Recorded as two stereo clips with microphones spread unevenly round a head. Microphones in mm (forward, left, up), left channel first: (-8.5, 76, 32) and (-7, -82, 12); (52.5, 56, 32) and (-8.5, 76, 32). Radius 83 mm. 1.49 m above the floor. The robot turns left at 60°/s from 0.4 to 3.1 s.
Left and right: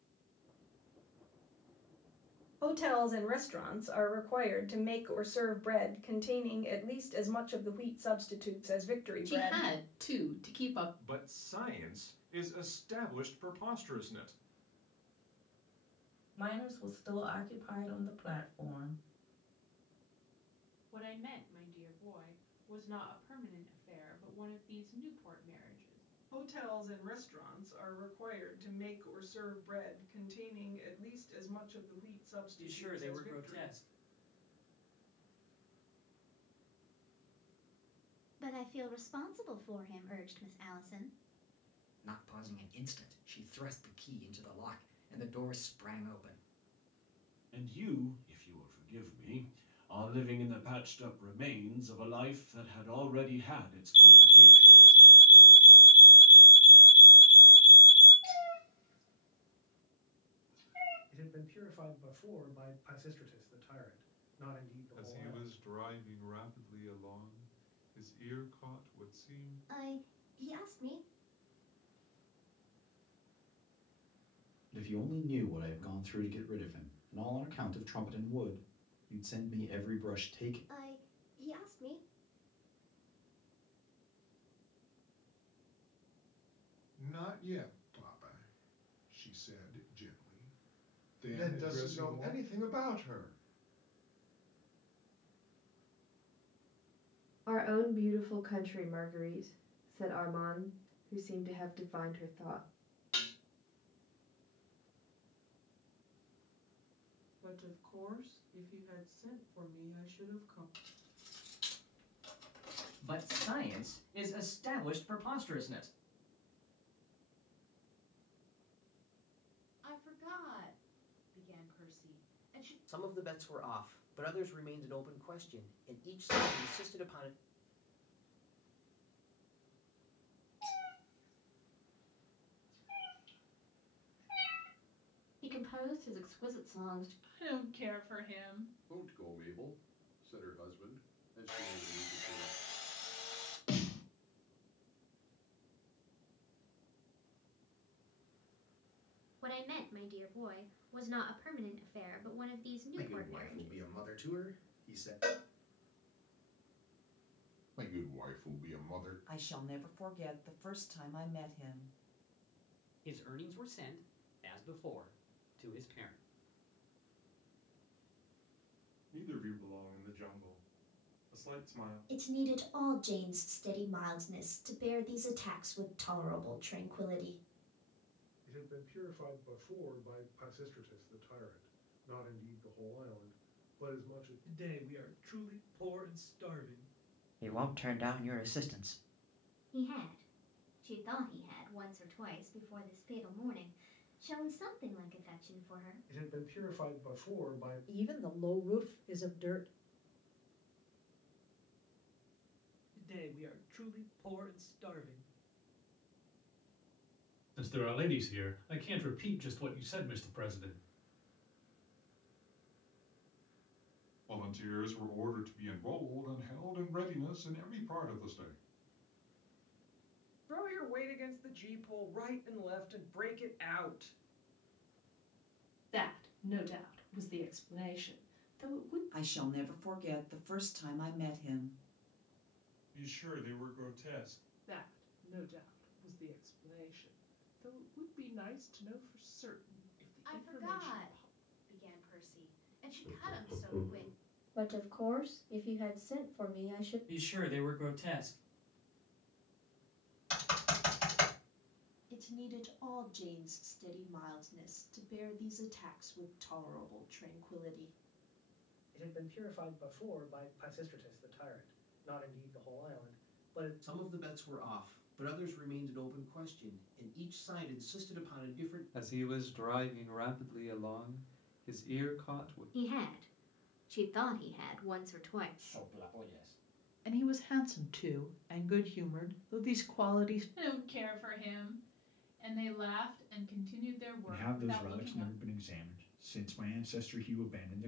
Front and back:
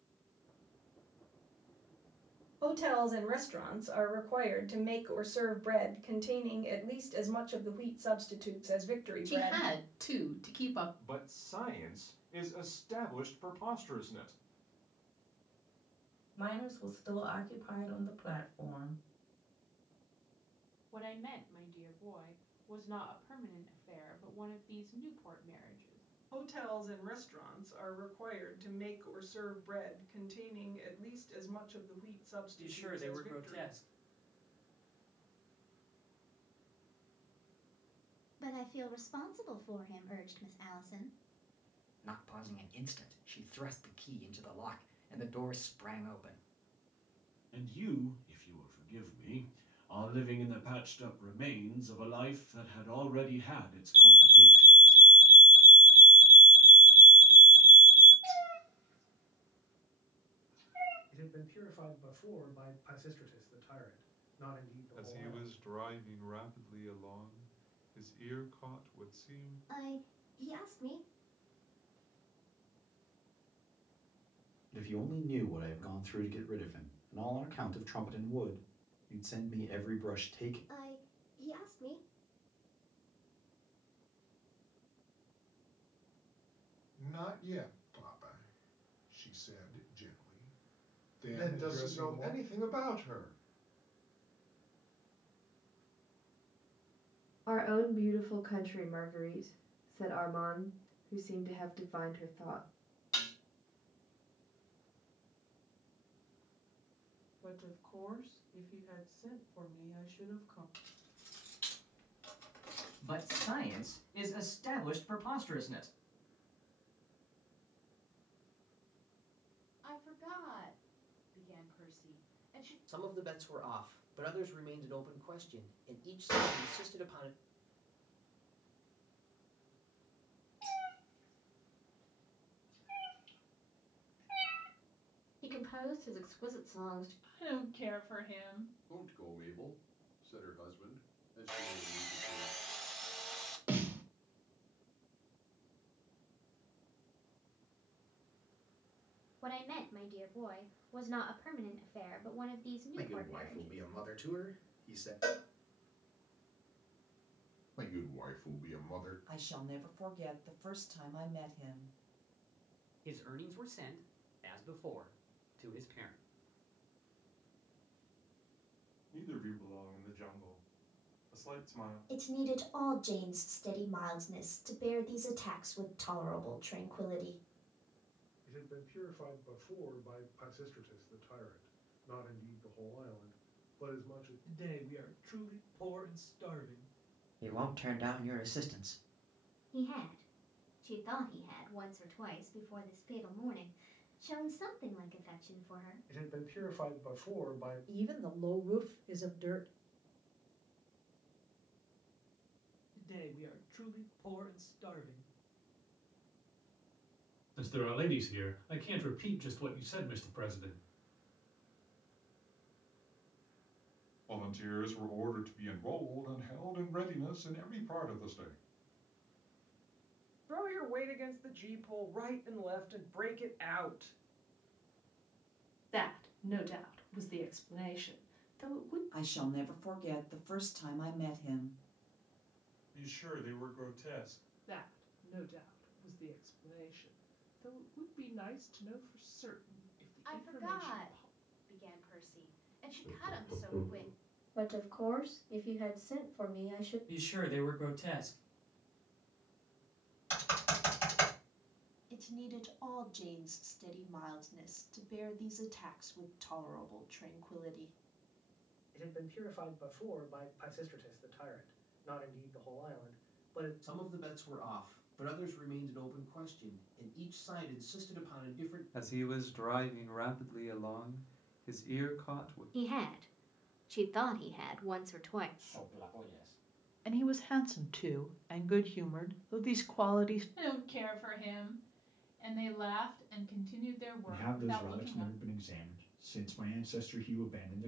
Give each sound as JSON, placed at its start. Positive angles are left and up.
{"t": 2.6, "sound": "a woman speaking", "azimuth_deg": -165, "distance_m": 0.7}
{"t": 9.2, "sound": "a woman speaking", "azimuth_deg": 20, "distance_m": 1.0}
{"t": 11.0, "sound": "a man speaking", "azimuth_deg": -75, "distance_m": 0.7}
{"t": 16.4, "sound": "a woman speaking", "azimuth_deg": 0, "distance_m": 1.7}
{"t": 20.9, "sound": "a woman speaking", "azimuth_deg": -10, "distance_m": 1.2}
{"t": 26.3, "sound": "a woman speaking", "azimuth_deg": 55, "distance_m": 1.4}
{"t": 32.6, "sound": "a man speaking", "azimuth_deg": 60, "distance_m": 1.1}
{"t": 38.4, "sound": "a woman speaking", "azimuth_deg": 5, "distance_m": 0.7}
{"t": 42.0, "sound": "a man speaking", "azimuth_deg": 50, "distance_m": 0.8}
{"t": 47.5, "sound": "a man speaking", "azimuth_deg": -30, "distance_m": 1.0}
{"t": 53.9, "sound": "a fire alarm", "azimuth_deg": 130, "distance_m": 0.6}
{"t": 58.2, "sound": "a cat meowing", "azimuth_deg": -150, "distance_m": 0.9}
{"t": 61.1, "sound": "a man speaking", "azimuth_deg": 0, "distance_m": 1.5}
{"t": 65.0, "sound": "a man speaking", "azimuth_deg": 60, "distance_m": 0.8}
{"t": 69.7, "sound": "a woman speaking", "azimuth_deg": -50, "distance_m": 1.0}
{"t": 74.7, "sound": "a man speaking", "azimuth_deg": 30, "distance_m": 1.3}
{"t": 80.7, "sound": "a woman speaking", "azimuth_deg": 0, "distance_m": 1.0}
{"t": 87.0, "sound": "a man speaking", "azimuth_deg": 15, "distance_m": 1.3}
{"t": 91.3, "sound": "a man speaking", "azimuth_deg": 20, "distance_m": 1.3}
{"t": 97.5, "sound": "a woman speaking", "azimuth_deg": 0, "distance_m": 0.6}
{"t": 103.1, "sound": "dishes clattering", "azimuth_deg": 15, "distance_m": 1.3}
{"t": 107.4, "sound": "a woman speaking", "azimuth_deg": -65, "distance_m": 1.0}
{"t": 110.7, "sound": "keys jangling", "azimuth_deg": 30, "distance_m": 1.2}
{"t": 113.0, "sound": "a man speaking", "azimuth_deg": -25, "distance_m": 1.3}
{"t": 119.8, "sound": "a woman speaking", "azimuth_deg": -80, "distance_m": 1.2}
{"t": 122.9, "sound": "a man speaking", "azimuth_deg": 170, "distance_m": 0.6}
{"t": 126.3, "sound": "a gunshot", "azimuth_deg": 5, "distance_m": 1.6}
{"t": 130.6, "sound": "a cat meowing", "azimuth_deg": 50, "distance_m": 1.0}
{"t": 135.4, "sound": "a woman speaking", "azimuth_deg": 15, "distance_m": 1.3}
{"t": 137.2, "sound": "a woman speaking", "azimuth_deg": -55, "distance_m": 0.6}
{"t": 138.9, "sound": "a man speaking", "azimuth_deg": 10, "distance_m": 1.3}
{"t": 141.5, "sound": "sawing", "azimuth_deg": 70, "distance_m": 0.6}
{"t": 143.7, "sound": "a snare drum", "azimuth_deg": 100, "distance_m": 0.5}
{"t": 149.4, "sound": "a woman speaking", "azimuth_deg": -95, "distance_m": 0.6}
{"t": 153.0, "sound": "a man speaking", "azimuth_deg": 60, "distance_m": 1.4}
{"t": 155.2, "sound": "a cowbell", "azimuth_deg": -10, "distance_m": 0.9}
{"t": 157.8, "sound": "a man speaking", "azimuth_deg": -25, "distance_m": 0.6}
{"t": 159.3, "sound": "a woman speaking", "azimuth_deg": 170, "distance_m": 0.7}
{"t": 163.1, "sound": "a man speaking", "azimuth_deg": 125, "distance_m": 0.6}
{"t": 169.1, "sound": "a man speaking", "azimuth_deg": -75, "distance_m": 0.8}
{"t": 172.1, "sound": "a woman speaking", "azimuth_deg": -70, "distance_m": 1.1}
{"t": 178.5, "sound": "a man speaking", "azimuth_deg": -70, "distance_m": 0.9}
{"t": 184.4, "sound": "a man speaking", "azimuth_deg": -50, "distance_m": 1.0}
{"t": 187.4, "sound": "a man speaking", "azimuth_deg": -170, "distance_m": 0.5}
{"t": 189.7, "sound": "a woman speaking", "azimuth_deg": 15, "distance_m": 0.8}
{"t": 196.1, "sound": "a man speaking", "azimuth_deg": 45, "distance_m": 1.4}
{"t": 197.9, "sound": "a woman speaking", "azimuth_deg": 155, "distance_m": 0.6}
{"t": 203.0, "sound": "a man speaking", "azimuth_deg": 5, "distance_m": 0.7}
{"t": 207.6, "sound": "a man speaking", "azimuth_deg": 5, "distance_m": 1.6}
{"t": 214.3, "sound": "a man speaking", "azimuth_deg": 40, "distance_m": 1.5}
{"t": 220.5, "sound": "a woman speaking", "azimuth_deg": 110, "distance_m": 0.7}
{"t": 225.9, "sound": "a woman speaking", "azimuth_deg": 40, "distance_m": 1.5}
{"t": 229.1, "sound": "a woman speaking", "azimuth_deg": -45, "distance_m": 0.7}
{"t": 232.9, "sound": "a man speaking", "azimuth_deg": -70, "distance_m": 1.1}
{"t": 234.7, "sound": "a woman speaking", "azimuth_deg": -15, "distance_m": 0.9}
{"t": 240.2, "sound": "a woman speaking", "azimuth_deg": 50, "distance_m": 1.2}
{"t": 243.0, "sound": "laughter", "azimuth_deg": 10, "distance_m": 0.9}
{"t": 244.6, "sound": "a woman speaking", "azimuth_deg": 15, "distance_m": 1.5}
{"t": 247.1, "sound": "a man speaking", "azimuth_deg": -20, "distance_m": 1.3}
{"t": 250.3, "sound": "typing on a keyboard", "azimuth_deg": 20, "distance_m": 1.6}
{"t": 252.1, "sound": "a woman speaking", "azimuth_deg": 65, "distance_m": 1.2}
{"t": 258.9, "sound": "a man speaking", "azimuth_deg": 30, "distance_m": 1.4}
{"t": 263.8, "sound": "a man speaking", "azimuth_deg": -70, "distance_m": 1.2}
{"t": 268.9, "sound": "a man speaking", "azimuth_deg": 30, "distance_m": 0.7}
{"t": 272.7, "sound": "a woman speaking", "azimuth_deg": 75, "distance_m": 0.5}
{"t": 275.6, "sound": "a man speaking", "azimuth_deg": -100, "distance_m": 0.7}
{"t": 277.1, "sound": "a woman speaking", "azimuth_deg": 55, "distance_m": 0.5}
{"t": 280.6, "sound": "a woman speaking", "azimuth_deg": -20, "distance_m": 1.0}
{"t": 284.3, "sound": "a man speaking", "azimuth_deg": -15, "distance_m": 1.4}